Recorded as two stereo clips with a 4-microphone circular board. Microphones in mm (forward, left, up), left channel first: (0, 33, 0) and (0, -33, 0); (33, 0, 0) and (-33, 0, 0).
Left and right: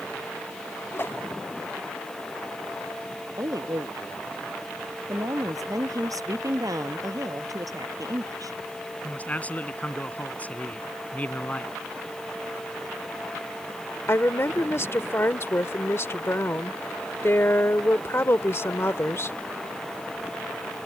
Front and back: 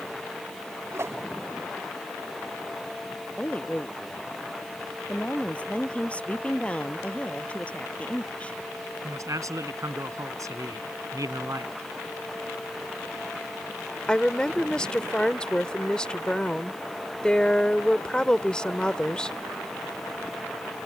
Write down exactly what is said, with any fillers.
Oh, wait. The Normans then came sweeping down the hill to attack the English. We must absolutely come to a halt, said he, needing a light. I remember Mister Farnsworth and Mister Brown. There were probably some others.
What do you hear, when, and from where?
0.9 s a whoosh: 140° left
3.4 s a woman speaking: 70° right
9.0 s a man speaking: 155° left
14.1 s a woman speaking: 70° left